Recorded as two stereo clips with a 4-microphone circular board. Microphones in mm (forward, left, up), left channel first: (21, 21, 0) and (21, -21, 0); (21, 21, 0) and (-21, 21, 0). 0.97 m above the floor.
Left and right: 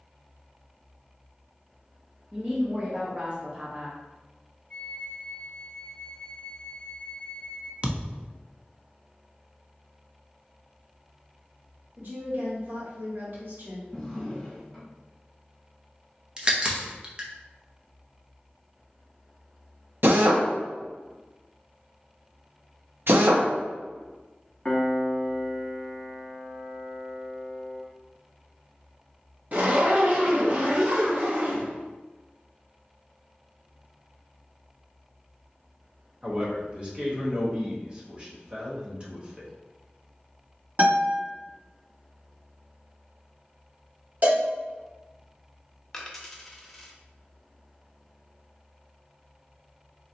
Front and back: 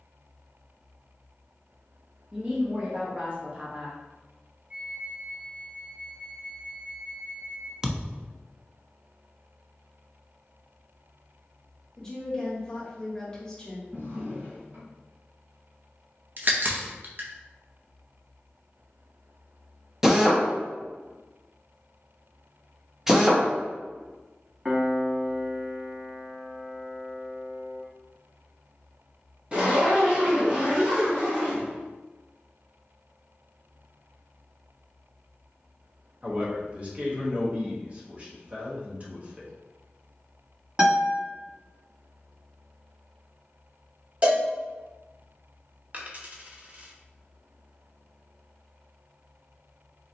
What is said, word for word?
You needn't worry about Roscoe, Papa. The Jew again thoughtfully rubbed his chin. However, this gave her no ease, for she fell into a fit.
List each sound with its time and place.
2.3 s a woman speaking: 135° right, 1.0 m
4.7 s a flute: 145° left, 0.9 m
7.8 s a thud: 115° right, 0.5 m
12.0 s a woman speaking: 75° right, 1.4 m
13.9 s a drawer: 170° left, 1.6 m
16.4 s a crack: 155° right, 0.7 m
20.0 s a drill: 105° right, 0.8 m
24.6 s a piano: 120° left, 0.6 m
29.5 s a zipper: 125° right, 1.2 m
36.2 s a man speaking: 140° right, 1.2 m
40.8 s a guitar: 115° right, 1.9 m
44.2 s a cowbell: 130° right, 1.2 m
45.9 s a dropped coin: 160° left, 0.8 m